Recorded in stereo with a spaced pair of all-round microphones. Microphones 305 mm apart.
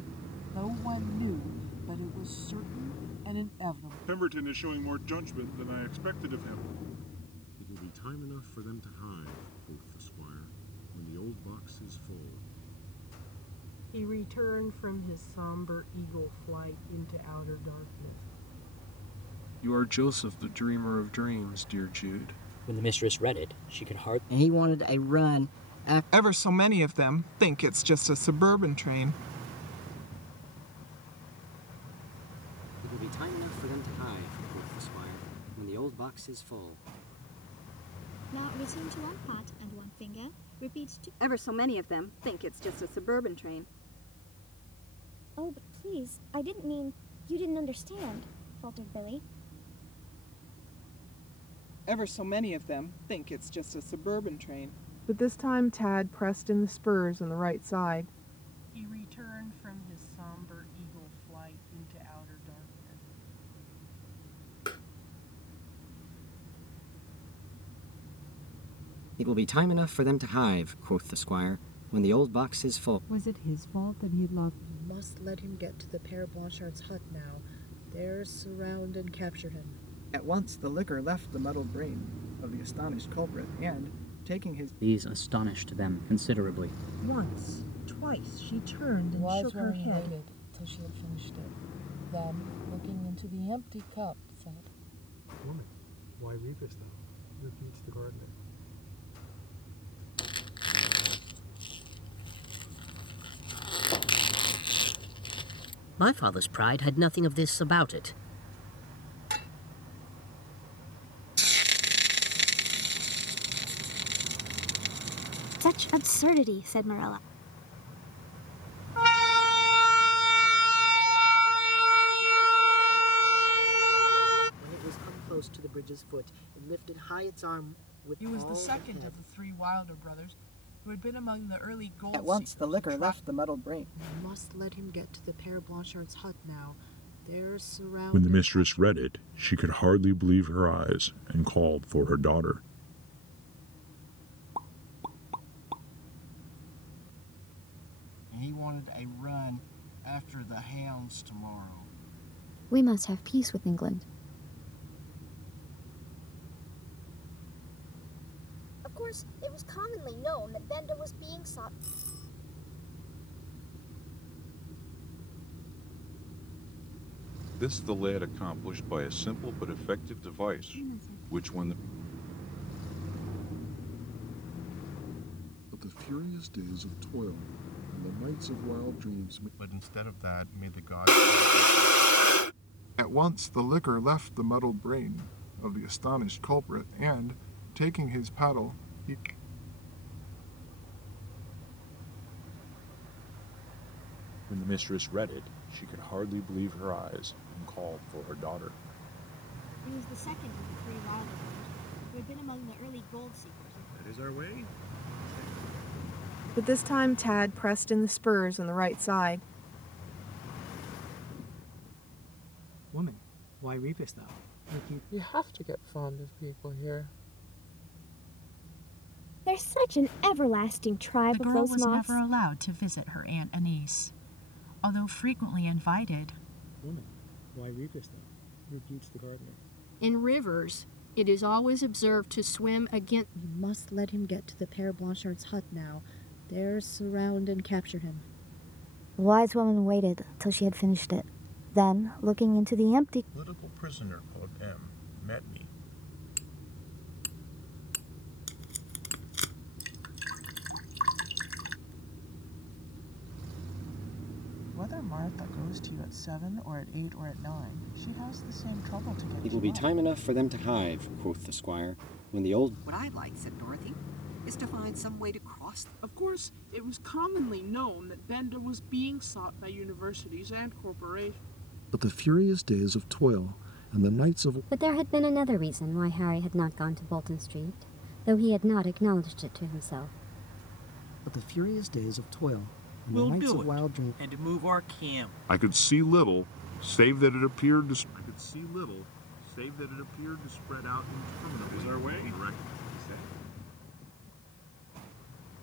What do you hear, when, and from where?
0.5 s a woman speaking: 15° right (ahead or behind)
4.1 s a man speaking: 65° right (ahead or behind)
7.6 s a man speaking: 50° left (ahead or behind)
13.9 s a woman speaking: 85° left
19.6 s a man speaking: 80° left
22.7 s a man speaking: 25° left (ahead or behind)
24.3 s a man speaking: 55° left (ahead or behind)
26.1 s a woman speaking: 70° right (ahead or behind)
32.8 s a man speaking: 90° right
38.3 s a woman speaking: 20° left (ahead or behind)
41.2 s a woman speaking: 50° left (ahead or behind)
45.4 s a woman speaking: 20° right (ahead or behind)
51.9 s a woman speaking: 25° left (ahead or behind)
55.1 s a woman speaking: 5° left (ahead or behind)
58.7 s a woman speaking: 5° right (ahead or behind)
64.7 s tapping: 15° left (ahead or behind)
69.2 s a man speaking: 65° right (ahead or behind)
73.1 s a woman speaking: 75° left (ahead or behind)
74.6 s a woman speaking: 35° right (ahead or behind)
80.1 s a man speaking: 35° right (ahead or behind)
84.8 s a man speaking: 40° right (ahead or behind)
87.0 s a woman speaking: 50° left (ahead or behind)
89.1 s a woman speaking: 20° right (ahead or behind)
95.4 s a man speaking: 70° right (ahead or behind)
100.2 s a squeak: 15° left (ahead or behind)
106.0 s a man speaking: 45° left (ahead or behind)
109.3 s dishes clattering: 35° right (ahead or behind)
111.4 s frying: 35° right (ahead or behind)
115.6 s a woman speaking: 70° left (ahead or behind)
119.0 s a siren: 75° left (ahead or behind); by 124.5 s 50° left (ahead or behind)
124.6 s a man speaking: 60° right (ahead or behind)
128.2 s a woman speaking: 70° left (ahead or behind)
132.1 s a man speaking: 20° right (ahead or behind)
133.9 s a woman speaking: 75° right (ahead or behind)
138.1 s a man speaking: 50° right (ahead or behind)
144.6 s a pop: 20° right (ahead or behind)
148.3 s a man speaking: 90° left
152.7 s a woman speaking: 10° left (ahead or behind)
158.8 s a woman speaking: 10° left (ahead or behind)
161.8 s a doorbell: 70° right (ahead or behind)
167.6 s a man speaking: 5° right (ahead or behind)
170.7 s a woman speaking: 30° left (ahead or behind)
175.7 s a man speaking: 55° right (ahead or behind)
179.6 s a man speaking: 90° left
181.1 s breathing: 65° left (ahead or behind)
183.0 s a man speaking: 90° right
189.2 s a finger snap: 5° right (ahead or behind)
194.5 s a man speaking: 15° right (ahead or behind)
199.8 s a woman speaking: 20° left (ahead or behind)
203.9 s a man speaking: 35° left (ahead or behind)
206.6 s a woman speaking: 5° left (ahead or behind)
212.9 s a man speaking: 80° right
215.1 s a woman speaking: 15° left (ahead or behind)
219.5 s a woman speaking: 20° left (ahead or behind)
221.3 s a woman speaking: 65° left (ahead or behind)
226.8 s a man speaking: 20° left (ahead or behind)
230.0 s a woman speaking: 80° left
233.3 s a woman speaking: 35° left (ahead or behind)
239.2 s a woman speaking: 5° right (ahead or behind)
243.3 s a man speaking: 45° left (ahead or behind)
246.4 s hammering: 60° left (ahead or behind)
248.5 s tape being pulled: 85° left
249.8 s dripping: 45° right (ahead or behind)
254.8 s a woman speaking: 10° right (ahead or behind)
259.4 s a man speaking: 25° right (ahead or behind)
262.9 s a man speaking: 85° right
266.0 s a woman speaking: 65° right (ahead or behind)
271.9 s a man speaking: 55° right (ahead or behind)
274.7 s a woman speaking: 15° right (ahead or behind)
281.3 s a man speaking: 70° left (ahead or behind)
283.1 s a man speaking: 85° right
285.5 s a man speaking: 75° left (ahead or behind)
288.1 s a man speaking: 50° left (ahead or behind)
291.6 s a man speaking: 65° right (ahead or behind)